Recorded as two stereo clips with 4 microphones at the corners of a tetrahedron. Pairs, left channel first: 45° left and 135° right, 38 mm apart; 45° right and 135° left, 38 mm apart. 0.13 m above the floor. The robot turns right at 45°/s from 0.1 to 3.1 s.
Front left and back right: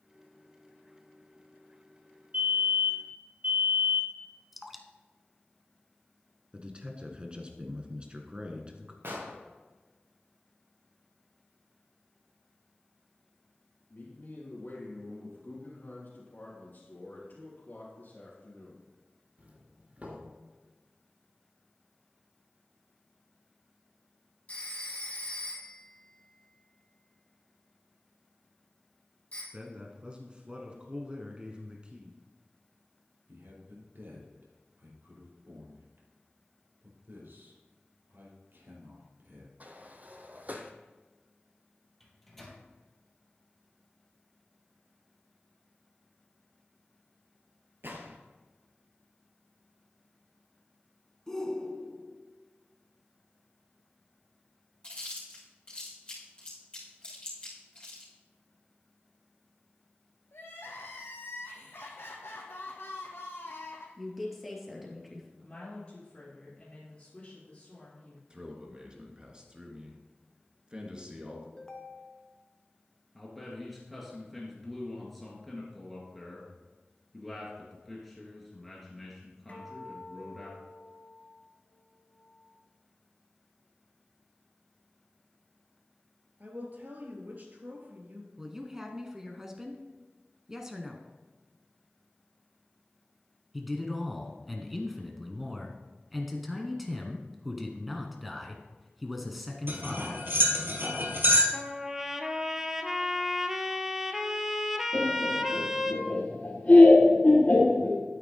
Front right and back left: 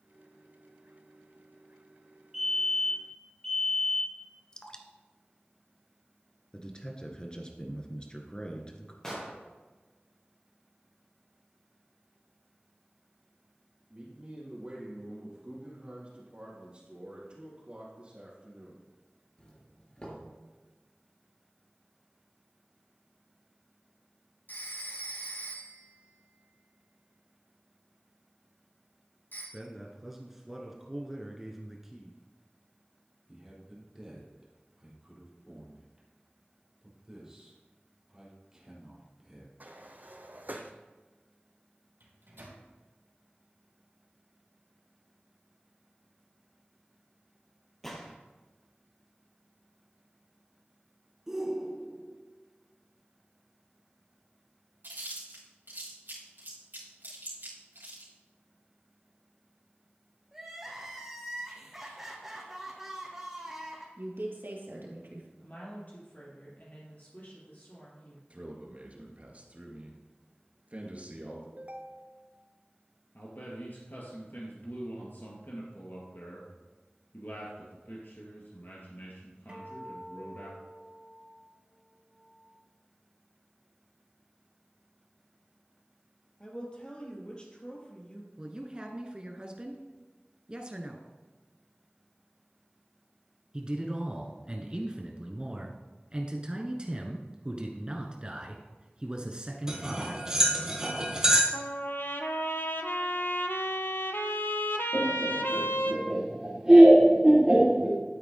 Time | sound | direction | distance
2.3 | a fire alarm | 150° right | 3 m
4.5 | dripping | 60° right | 0.8 m
6.5 | a man speaking | 95° right | 1.4 m
9.0 | an explosion | 120° right | 4 m
13.9 | a man speaking | 80° left | 3 m
19.4 | a doorbell | 100° right | 2.5 m
24.5 | a phone ringing | 10° right | 4 m
29.5 | a man speaking | 150° right | 1.1 m
33.3 | a man speaking | 150° right | 4 m
39.6 | a sliding door | 175° left | 1.1 m
42.0 | a microwave | 130° left | 2.5 m
47.8 | a gunshot | 125° right | 1.6 m
51.3 | a shout | 85° left | 1.1 m
54.8 | chewing | 110° left | 3.5 m
60.3 | crying | 55° left | 2 m
64.0 | a woman speaking | 135° left | 2.5 m
65.4 | a woman speaking | 10° right | 3 m
68.3 | a man speaking | 170° left | 2 m
71.6 | a ringtone | 110° left | 0.6 m
73.2 | a man speaking | 45° right | 2 m
79.5 | a guitar | 85° left | 1.8 m
86.4 | a woman speaking | 105° right | 2.5 m
88.4 | a woman speaking | 165° left | 1.1 m
93.5 | a man speaking | 140° left | 1.1 m
99.7 | cutlery clinking | 155° right | 2.5 m
101.5 | a trumpet | 55° right | 0.8 m
104.9 | laughter | 65° left | 2.5 m